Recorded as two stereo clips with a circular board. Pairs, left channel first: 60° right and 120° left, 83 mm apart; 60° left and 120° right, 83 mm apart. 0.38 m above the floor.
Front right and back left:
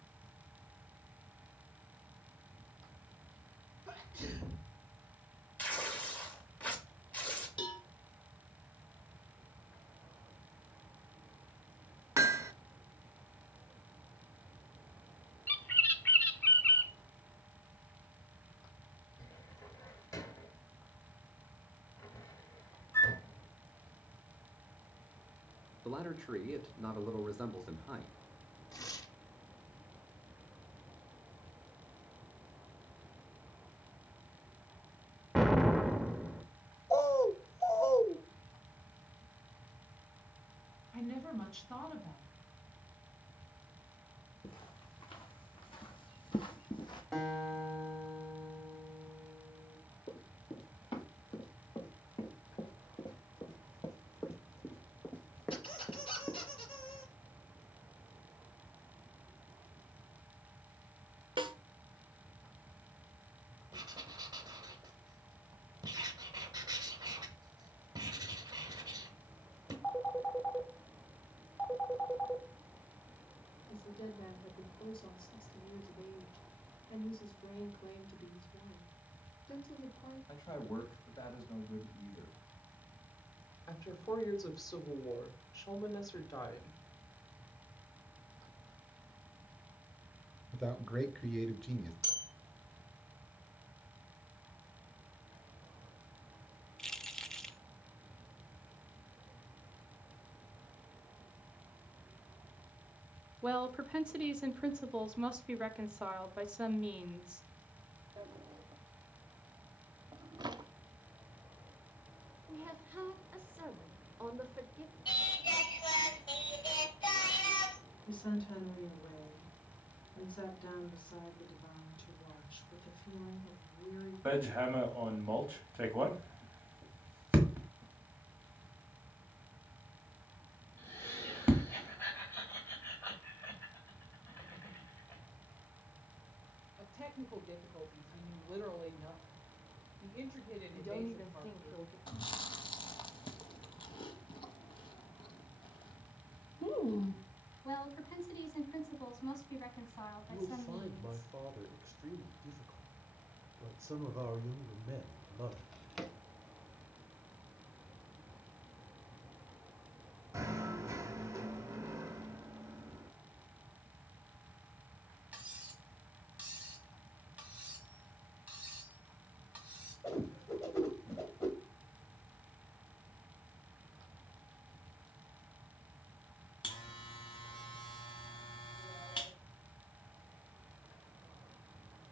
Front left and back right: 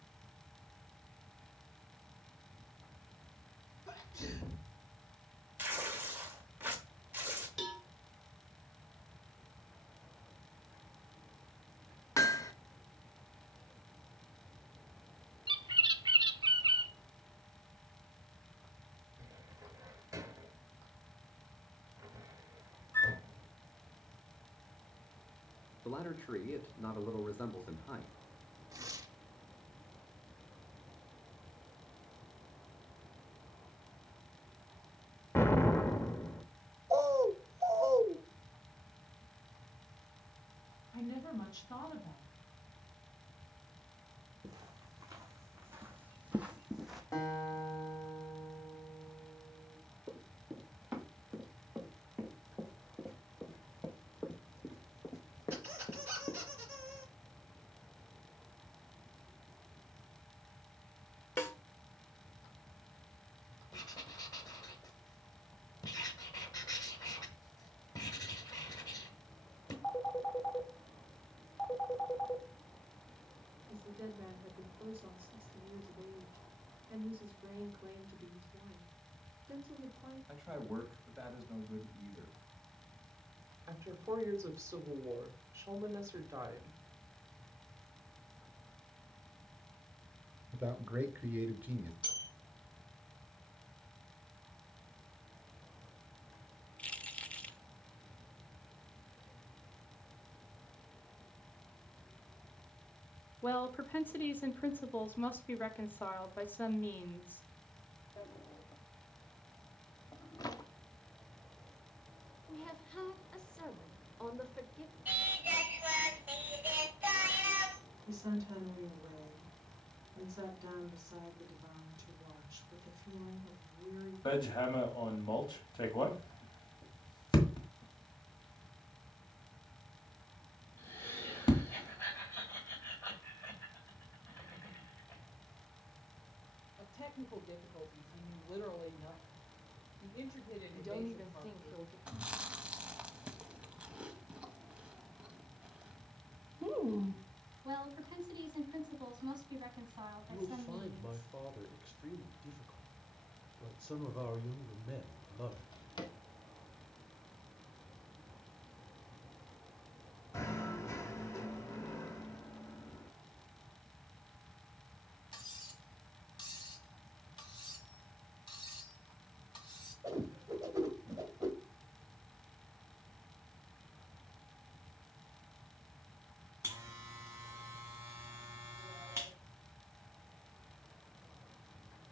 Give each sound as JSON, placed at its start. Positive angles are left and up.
{"t": 3.9, "sound": "a sneeze", "azimuth_deg": 60, "distance_m": 1.0}
{"t": 5.6, "sound": "tearing paper", "azimuth_deg": -95, "distance_m": 1.4}
{"t": 7.6, "sound": "a cowbell", "azimuth_deg": -35, "distance_m": 1.1}
{"t": 12.2, "sound": "hammering", "azimuth_deg": 80, "distance_m": 0.6}
{"t": 15.5, "sound": "a bird", "azimuth_deg": -125, "distance_m": 0.6}
{"t": 19.2, "sound": "a cupboard door", "azimuth_deg": -90, "distance_m": 0.8}
{"t": 22.9, "sound": "a flute", "azimuth_deg": 0, "distance_m": 1.3}
{"t": 25.9, "sound": "a man speaking", "azimuth_deg": 55, "distance_m": 0.8}
{"t": 28.7, "sound": "tearing paper", "azimuth_deg": -90, "distance_m": 1.0}
{"t": 35.4, "sound": "an explosion", "azimuth_deg": 30, "distance_m": 0.7}
{"t": 36.9, "sound": "a bird", "azimuth_deg": -95, "distance_m": 0.6}
{"t": 40.9, "sound": "a woman speaking", "azimuth_deg": 25, "distance_m": 2.5}
{"t": 44.4, "sound": "footsteps", "azimuth_deg": -80, "distance_m": 1.8}
{"t": 47.1, "sound": "a guitar", "azimuth_deg": 25, "distance_m": 2.5}
{"t": 50.1, "sound": "running footsteps", "azimuth_deg": -55, "distance_m": 3.0}
{"t": 55.5, "sound": "a squeak", "azimuth_deg": -60, "distance_m": 3.0}
{"t": 61.4, "sound": "a snare drum", "azimuth_deg": 120, "distance_m": 0.7}
{"t": 63.7, "sound": "writing", "azimuth_deg": 90, "distance_m": 1.3}
{"t": 69.8, "sound": "a phone ringing", "azimuth_deg": 5, "distance_m": 1.3}
{"t": 73.7, "sound": "a woman speaking", "azimuth_deg": -60, "distance_m": 3.5}
{"t": 80.3, "sound": "a man speaking", "azimuth_deg": -35, "distance_m": 2.0}
{"t": 83.7, "sound": "a woman speaking", "azimuth_deg": -75, "distance_m": 1.6}
{"t": 90.5, "sound": "a man speaking", "azimuth_deg": -135, "distance_m": 1.1}
{"t": 92.0, "sound": "a bell", "azimuth_deg": 65, "distance_m": 3.5}
{"t": 96.8, "sound": "keys jangling", "azimuth_deg": 10, "distance_m": 0.5}
{"t": 103.4, "sound": "a woman speaking", "azimuth_deg": 60, "distance_m": 0.8}
{"t": 108.2, "sound": "a drawer", "azimuth_deg": 95, "distance_m": 0.5}
{"t": 112.5, "sound": "a woman speaking", "azimuth_deg": 120, "distance_m": 1.0}
{"t": 115.0, "sound": "singing", "azimuth_deg": -55, "distance_m": 1.2}
{"t": 118.1, "sound": "a woman speaking", "azimuth_deg": -75, "distance_m": 3.0}
{"t": 124.2, "sound": "hammering", "azimuth_deg": 55, "distance_m": 1.6}
{"t": 130.8, "sound": "laughter", "azimuth_deg": 0, "distance_m": 2.5}
{"t": 136.8, "sound": "a woman speaking", "azimuth_deg": 60, "distance_m": 1.0}
{"t": 140.7, "sound": "a woman speaking", "azimuth_deg": -20, "distance_m": 0.9}
{"t": 142.1, "sound": "chewing", "azimuth_deg": -45, "distance_m": 0.7}
{"t": 147.6, "sound": "a woman speaking", "azimuth_deg": -95, "distance_m": 3.0}
{"t": 150.3, "sound": "a man speaking", "azimuth_deg": 125, "distance_m": 0.9}
{"t": 155.5, "sound": "a drawer", "azimuth_deg": 30, "distance_m": 0.9}
{"t": 160.3, "sound": "knocking", "azimuth_deg": 85, "distance_m": 0.6}
{"t": 165.3, "sound": "cutlery clinking", "azimuth_deg": 50, "distance_m": 1.7}
{"t": 170.0, "sound": "a whoosh", "azimuth_deg": -95, "distance_m": 1.8}
{"t": 176.6, "sound": "a buzzer", "azimuth_deg": -65, "distance_m": 1.6}